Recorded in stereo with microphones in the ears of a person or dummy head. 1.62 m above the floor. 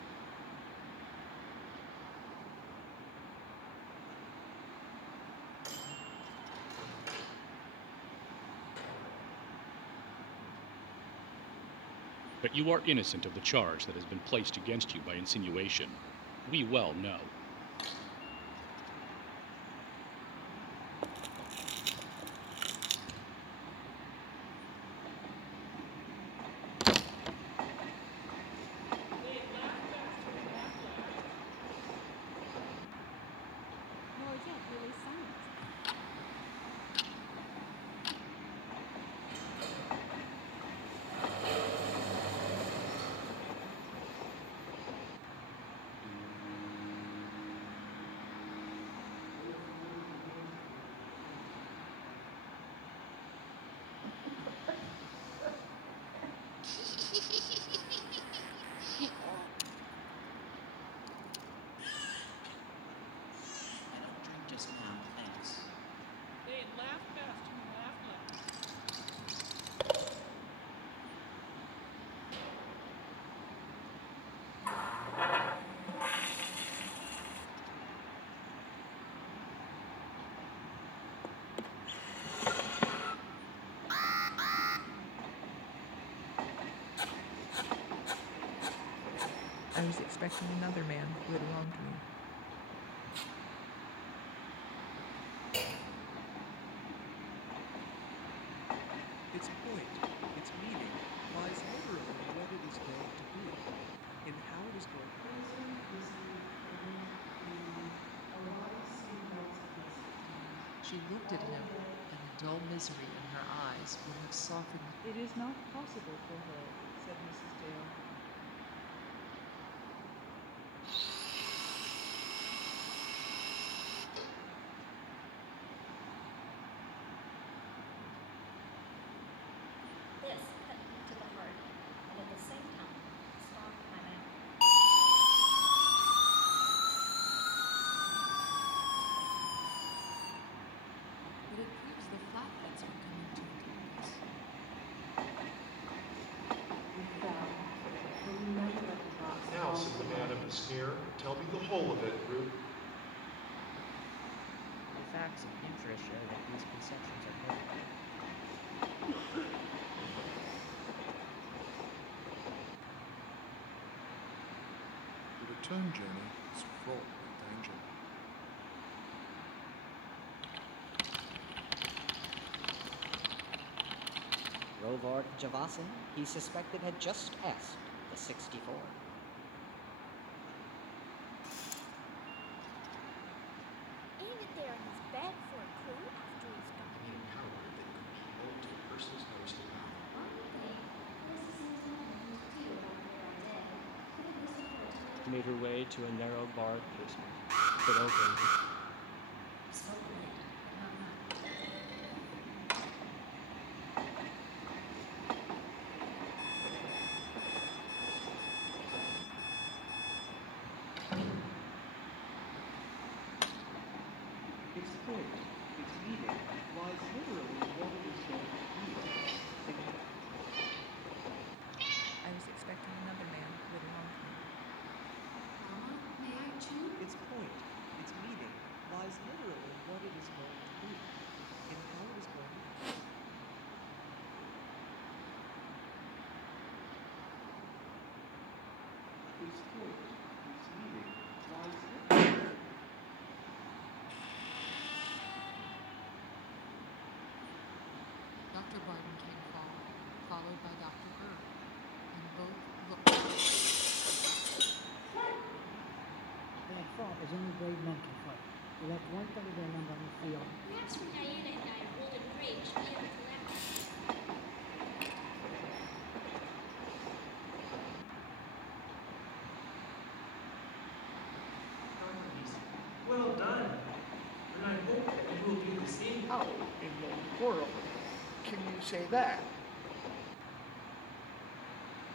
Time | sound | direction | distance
5.7 | a microwave | 15° right (ahead or behind) | 5.5 m
8.8 | an explosion | 40° left (ahead or behind) | 1.6 m
12.4 | a man speaking | 45° right (ahead or behind) | 0.5 m
17.8 | a clap | 25° left (ahead or behind) | 8.5 m
21.0 | chewing | 30° right (ahead or behind) | 0.5 m
23.1 | a thud | 40° right (ahead or behind) | 2.5 m
26.8 | tearing paper | centre (ahead or behind) | 0.5 m
29.2 | a woman speaking | 30° right (ahead or behind) | 7 m
34.2 | a woman speaking | 30° left (ahead or behind) | 0.6 m
35.6 | ticking | 70° left (ahead or behind) | 0.8 m
39.2 | a sliding door | 50° right (ahead or behind) | 2 m
46.0 | singing | 10° right (ahead or behind) | 9.5 m
49.3 | a man speaking | 50° left (ahead or behind) | 4.5 m
54.0 | laughter | 70° right (ahead or behind) | 1.0 m
56.6 | laughter | 75° right (ahead or behind) | 0.8 m
59.6 | scissors | 65° left (ahead or behind) | 1.2 m
61.8 | a baby crying | 85° left | 8 m
63.9 | a man speaking | 75° left (ahead or behind) | 3.5 m
66.5 | a woman speaking | 55° right (ahead or behind) | 1.6 m
68.3 | scissors | 10° right (ahead or behind) | 1.9 m
72.3 | an explosion | 45° right (ahead or behind) | 3 m
74.6 | a running tap | 10° left (ahead or behind) | 0.8 m
81.2 | a drawer | 10° left (ahead or behind) | 0.7 m
83.9 | an alarm | 20° right (ahead or behind) | 1.4 m
87.0 | writing | 15° left (ahead or behind) | 1.5 m
89.7 | a woman speaking | 40° left (ahead or behind) | 0.6 m
93.1 | tape being pulled | 50° right (ahead or behind) | 2.5 m
95.5 | a clunk | centre (ahead or behind) | 4 m
99.3 | a man speaking | 45° left (ahead or behind) | 0.8 m
105.2 | a woman speaking | 40° left (ahead or behind) | 9.5 m
110.8 | a woman speaking | 60° left (ahead or behind) | 1.6 m
115.0 | a woman speaking | centre (ahead or behind) | 0.9 m
120.8 | a blender | 80° right | 1.1 m
124.2 | a cowbell | 70° left (ahead or behind) | 1.5 m
130.2 | a woman speaking | 15° right (ahead or behind) | 6.5 m
134.6 | a siren | 35° left (ahead or behind) | 5 m
141.5 | a woman speaking | 80° left | 2.5 m
146.9 | a woman speaking | 15° right (ahead or behind) | 4 m
149.5 | a man speaking | 5° right (ahead or behind) | 5 m
155.0 | a man speaking | 45° left (ahead or behind) | 0.6 m
159.1 | a cough | 10° left (ahead or behind) | 1.6 m
165.4 | a man speaking | 40° right (ahead or behind) | 1.0 m
170.4 | typing on a keyboard | 10° right (ahead or behind) | 1.2 m
174.8 | a man speaking | 25° right (ahead or behind) | 1.0 m
181.4 | a camera shutter | 50° left (ahead or behind) | 2 m
184.2 | a woman speaking | 15° right (ahead or behind) | 1.1 m
186.9 | a man speaking | 60° left (ahead or behind) | 5.5 m
190.1 | a woman speaking | 90° left | 4.5 m
195.3 | a man speaking | 30° left (ahead or behind) | 0.8 m
197.5 | an alarm | 50° right (ahead or behind) | 3.5 m
199.7 | a woman speaking | 50° right (ahead or behind) | 9 m
201.3 | a clunk | 10° right (ahead or behind) | 2 m
206.4 | an alarm clock | 15° left (ahead or behind) | 2.5 m
211.0 | a door slam | centre (ahead or behind) | 7.5 m
213.4 | a clap | 30° left (ahead or behind) | 0.6 m
214.8 | a man speaking | 10° right (ahead or behind) | 3 m
219.0 | a cat meowing | 30° right (ahead or behind) | 3 m
222.2 | a woman speaking | 45° right (ahead or behind) | 0.6 m
225.6 | a woman speaking | 80° left | 5 m
227.0 | a man speaking | 45° right (ahead or behind) | 1.9 m
232.8 | a whoosh | centre (ahead or behind) | 1.1 m
239.4 | a man speaking | 5° left (ahead or behind) | 3.5 m
242.1 | hammering | 40° right (ahead or behind) | 1.1 m
244.1 | a squeak | 25° left (ahead or behind) | 1.2 m
248.5 | a woman speaking | 80° left | 1.5 m
253.1 | breaking glass | 30° left (ahead or behind) | 1.7 m
256.7 | a man speaking | 20° left (ahead or behind) | 1.2 m
260.6 | a woman speaking | 45° left (ahead or behind) | 6 m
263.5 | a camera shutter | 65° left (ahead or behind) | 5.5 m
265.0 | a finger snap | 5° left (ahead or behind) | 8 m
272.0 | a man speaking | 85° left | 7 m
276.3 | a man speaking | centre (ahead or behind) | 2.5 m